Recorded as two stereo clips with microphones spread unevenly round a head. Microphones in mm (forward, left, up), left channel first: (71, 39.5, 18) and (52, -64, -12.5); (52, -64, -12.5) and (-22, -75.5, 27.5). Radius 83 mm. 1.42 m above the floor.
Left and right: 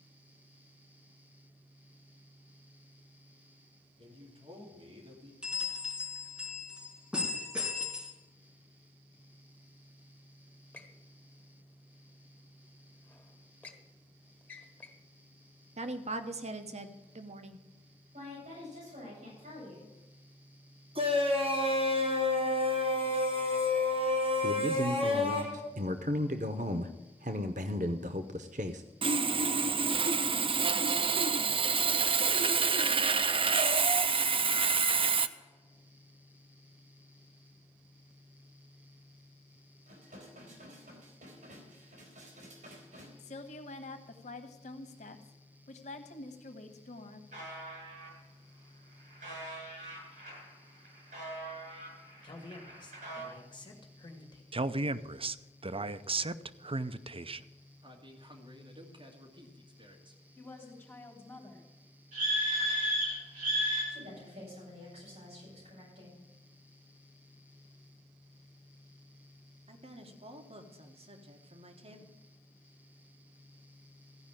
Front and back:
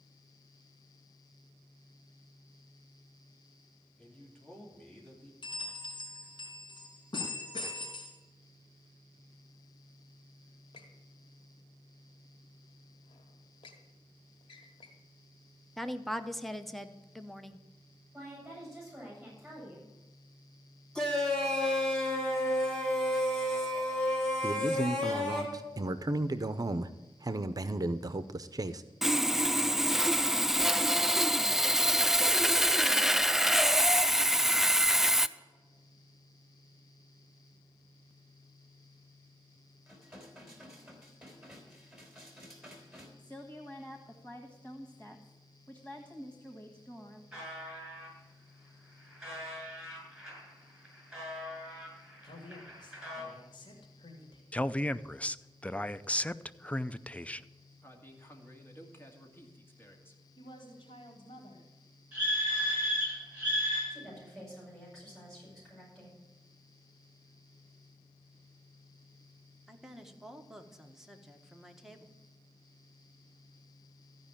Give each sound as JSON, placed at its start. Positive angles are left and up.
{"t": 4.0, "sound": "a man speaking", "azimuth_deg": -70, "distance_m": 3.5}
{"t": 5.4, "sound": "a bell", "azimuth_deg": -15, "distance_m": 3.5}
{"t": 10.7, "sound": "a squeak", "azimuth_deg": 45, "distance_m": 1.3}
{"t": 15.8, "sound": "a woman speaking", "azimuth_deg": -80, "distance_m": 0.8}
{"t": 18.1, "sound": "a woman speaking", "azimuth_deg": -90, "distance_m": 7.5}
{"t": 20.9, "sound": "a shout", "azimuth_deg": -70, "distance_m": 4.0}
{"t": 24.4, "sound": "a man speaking", "azimuth_deg": -135, "distance_m": 0.6}
{"t": 29.0, "sound": "sawing", "azimuth_deg": -75, "distance_m": 0.5}
{"t": 39.9, "sound": "dishes clattering", "azimuth_deg": -95, "distance_m": 3.5}
{"t": 43.2, "sound": "a woman speaking", "azimuth_deg": 95, "distance_m": 1.3}
{"t": 47.3, "sound": "a buzzer", "azimuth_deg": -95, "distance_m": 6.5}
{"t": 52.2, "sound": "a man speaking", "azimuth_deg": 35, "distance_m": 2.0}
{"t": 54.5, "sound": "a man speaking", "azimuth_deg": -65, "distance_m": 0.6}
{"t": 57.8, "sound": "a man speaking", "azimuth_deg": -55, "distance_m": 2.5}
{"t": 60.4, "sound": "a woman speaking", "azimuth_deg": 10, "distance_m": 4.0}
{"t": 62.1, "sound": "a scream", "azimuth_deg": -100, "distance_m": 7.0}
{"t": 63.9, "sound": "a woman speaking", "azimuth_deg": -80, "distance_m": 7.5}
{"t": 69.7, "sound": "a woman speaking", "azimuth_deg": -80, "distance_m": 1.6}